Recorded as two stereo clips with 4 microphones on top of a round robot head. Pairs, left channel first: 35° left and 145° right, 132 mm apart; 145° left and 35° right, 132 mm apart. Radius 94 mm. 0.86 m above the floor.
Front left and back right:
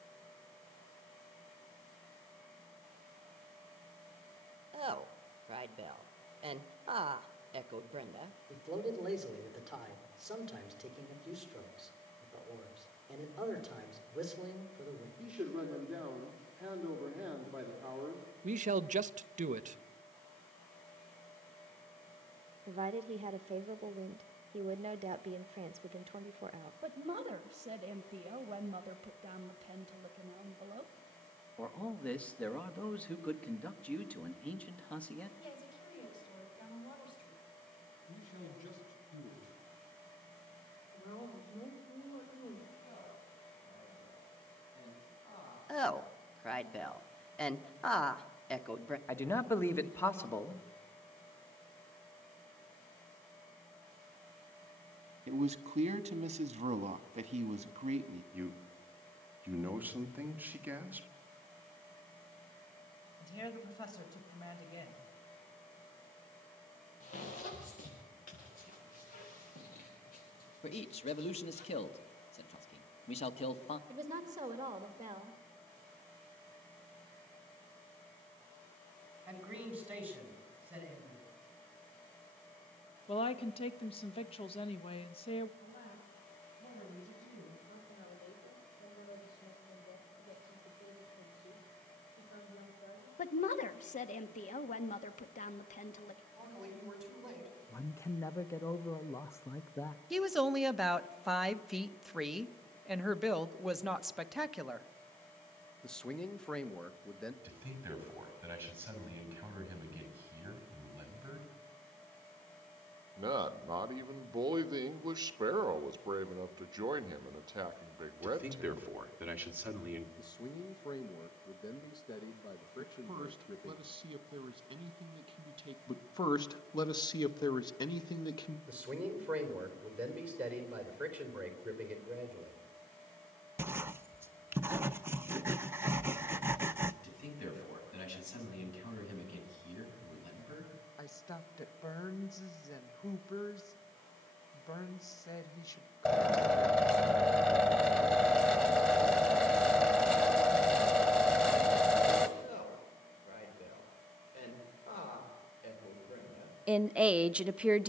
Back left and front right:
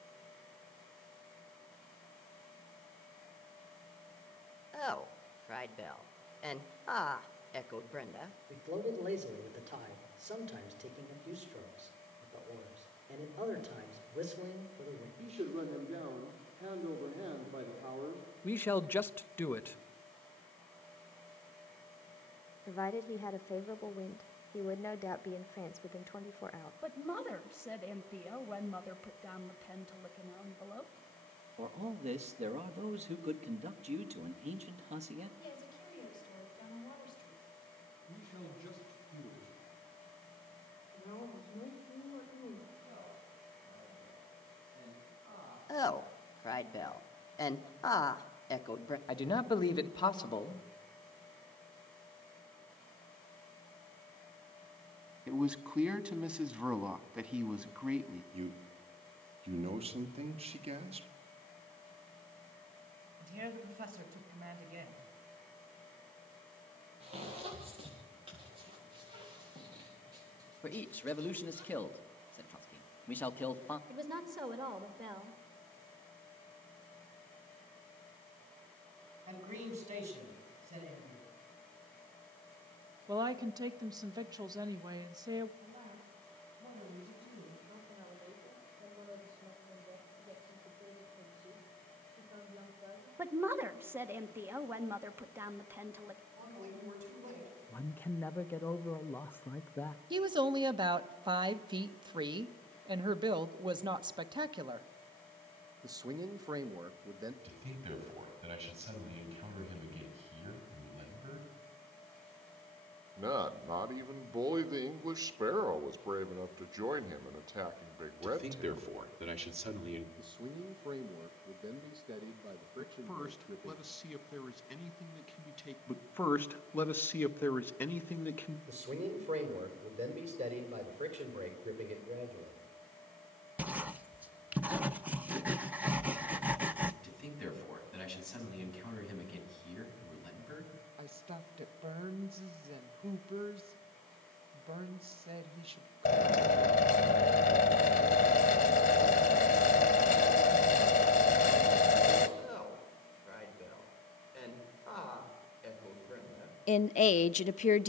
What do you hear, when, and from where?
4.7 s a woman speaking: 130° right, 0.8 m
8.5 s a man speaking: 60° right, 4 m
15.2 s a man speaking: 65° right, 2.5 m
18.4 s a man speaking: 140° right, 0.7 m
22.7 s a woman speaking: 150° right, 0.7 m
26.8 s a woman speaking: 120° right, 1.2 m
31.6 s a man speaking: 45° right, 1.5 m
35.4 s a woman speaking: 90° left, 5.5 m
38.1 s a man speaking: 35° left, 9 m
40.9 s a woman speaking: 90° left, 3 m
42.8 s a woman speaking: 25° right, 7 m
45.7 s a woman speaking: 115° left, 1.0 m
49.1 s a man speaking: 100° left, 1.2 m
55.3 s a man speaking: 115° right, 1.2 m
58.3 s a man speaking: 70° right, 1.4 m
63.2 s a man speaking: 25° right, 4.5 m
67.0 s footsteps: 5° left, 7 m; by 71.6 s 30° left, 10 m
70.6 s a man speaking: 70° left, 1.2 m
73.9 s a woman speaking: 90° right, 1.5 m
79.3 s a man speaking: 65° right, 6.5 m
83.1 s a woman speaking: 15° left, 1.3 m
85.6 s a woman speaking: 10° left, 6 m
87.7 s a woman speaking: 30° left, 3.5 m
93.2 s a woman speaking: 40° left, 1.2 m
96.3 s a woman speaking: 60° right, 7.5 m
97.7 s a man speaking: 85° left, 0.7 m
100.1 s a woman speaking: 60° right, 1.0 m
105.8 s a man speaking: 45° right, 1.1 m
107.4 s a man speaking: 70° right, 6 m
113.2 s a man speaking: 90° right, 1.2 m
118.2 s a man speaking: 70° right, 1.7 m
120.2 s a man speaking: 5° right, 1.2 m
122.8 s a man speaking: 125° right, 1.3 m
125.9 s a man speaking: 75° left, 1.1 m
128.7 s a man speaking: 65° right, 3.5 m
133.6 s writing: 95° right, 0.7 m
137.0 s a man speaking: 60° left, 7.5 m
141.0 s a woman speaking: 20° right, 1.2 m
146.1 s a drill: 120° left, 1.7 m
152.4 s a woman speaking: 60° left, 3.5 m
156.7 s a woman speaking: 135° left, 0.6 m